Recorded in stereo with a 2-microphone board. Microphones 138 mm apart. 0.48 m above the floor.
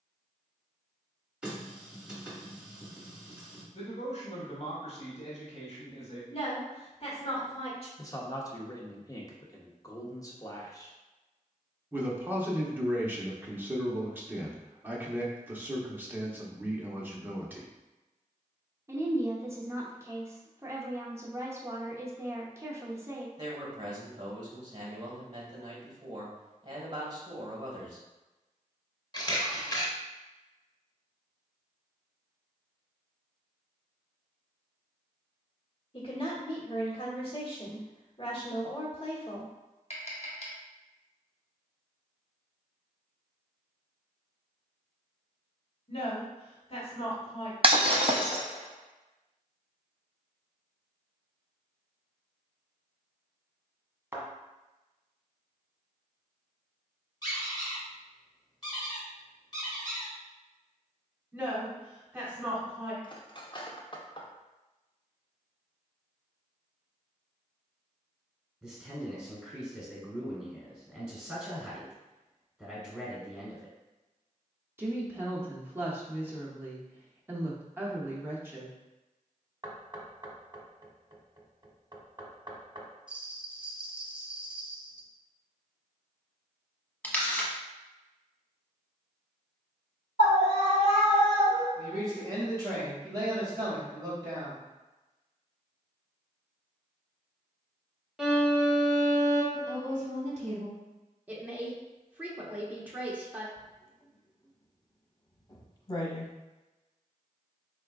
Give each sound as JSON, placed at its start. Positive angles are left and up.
{"t": 1.4, "sound": "a running tap", "side_deg": -10, "distance_m": 1.9}
{"t": 3.7, "sound": "a man speaking", "side_deg": 50, "distance_m": 1.6}
{"t": 6.3, "sound": "a woman speaking", "side_deg": 45, "distance_m": 1.3}
{"t": 8.0, "sound": "a man speaking", "side_deg": 25, "distance_m": 0.7}
{"t": 11.9, "sound": "a man speaking", "side_deg": -15, "distance_m": 0.8}
{"t": 18.9, "sound": "a woman speaking", "side_deg": -20, "distance_m": 0.7}
{"t": 23.4, "sound": "a man speaking", "side_deg": -35, "distance_m": 1.8}
{"t": 29.1, "sound": "a camera shutter", "side_deg": 30, "distance_m": 0.7}
{"t": 35.9, "sound": "a woman speaking", "side_deg": 40, "distance_m": 1.4}
{"t": 39.9, "sound": "tapping", "side_deg": 50, "distance_m": 1.0}
{"t": 45.9, "sound": "a woman speaking", "side_deg": 45, "distance_m": 1.5}
{"t": 47.6, "sound": "breaking glass", "side_deg": -40, "distance_m": 0.8}
{"t": 54.1, "sound": "a thud", "side_deg": -15, "distance_m": 1.1}
{"t": 57.2, "sound": "a squeak", "side_deg": 30, "distance_m": 1.3}
{"t": 61.3, "sound": "a woman speaking", "side_deg": -10, "distance_m": 1.5}
{"t": 63.0, "sound": "cutlery clinking", "side_deg": 35, "distance_m": 0.5}
{"t": 68.6, "sound": "a man speaking", "side_deg": -10, "distance_m": 1.6}
{"t": 74.8, "sound": "a woman speaking", "side_deg": -15, "distance_m": 0.7}
{"t": 79.6, "sound": "knocking", "side_deg": -30, "distance_m": 0.9}
{"t": 83.1, "sound": "a bell", "side_deg": -10, "distance_m": 0.7}
{"t": 87.0, "sound": "a camera shutter", "side_deg": 10, "distance_m": 0.8}
{"t": 90.2, "sound": "a scream", "side_deg": 50, "distance_m": 1.6}
{"t": 91.8, "sound": "a man speaking", "side_deg": -30, "distance_m": 2.0}
{"t": 98.2, "sound": "a violin", "side_deg": -5, "distance_m": 0.8}
{"t": 99.5, "sound": "a woman speaking", "side_deg": -50, "distance_m": 1.2}
{"t": 101.3, "sound": "a woman speaking", "side_deg": -15, "distance_m": 1.0}
{"t": 103.6, "sound": "writing", "side_deg": 30, "distance_m": 0.8}